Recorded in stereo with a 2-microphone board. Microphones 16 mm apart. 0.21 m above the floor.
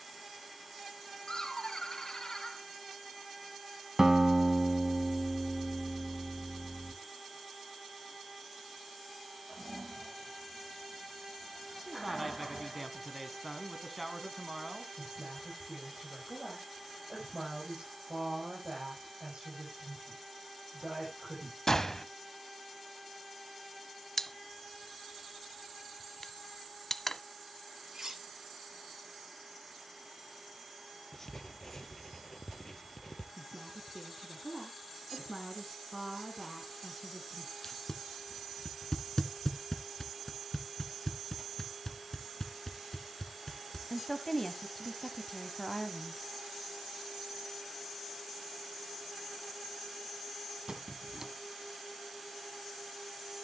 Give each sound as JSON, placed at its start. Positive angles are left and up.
{"t": 1.3, "sound": "laughter", "side_deg": 50, "distance_m": 4.0}
{"t": 4.0, "sound": "a guitar", "side_deg": -40, "distance_m": 1.5}
{"t": 9.5, "sound": "a toilet flushing", "side_deg": -70, "distance_m": 8.5}
{"t": 11.9, "sound": "a man speaking", "side_deg": -5, "distance_m": 1.6}
{"t": 15.0, "sound": "a woman speaking", "side_deg": -70, "distance_m": 9.0}
{"t": 21.7, "sound": "a gunshot", "side_deg": 25, "distance_m": 0.7}
{"t": 24.2, "sound": "a pop", "side_deg": 15, "distance_m": 0.6}
{"t": 27.9, "sound": "cutlery clinking", "side_deg": -35, "distance_m": 2.5}
{"t": 31.1, "sound": "writing", "side_deg": 25, "distance_m": 1.1}
{"t": 33.4, "sound": "a woman speaking", "side_deg": -10, "distance_m": 1.9}
{"t": 37.6, "sound": "tape being pulled", "side_deg": 25, "distance_m": 1.5}
{"t": 43.9, "sound": "a woman speaking", "side_deg": 10, "distance_m": 1.0}
{"t": 50.7, "sound": "a squeak", "side_deg": -50, "distance_m": 1.2}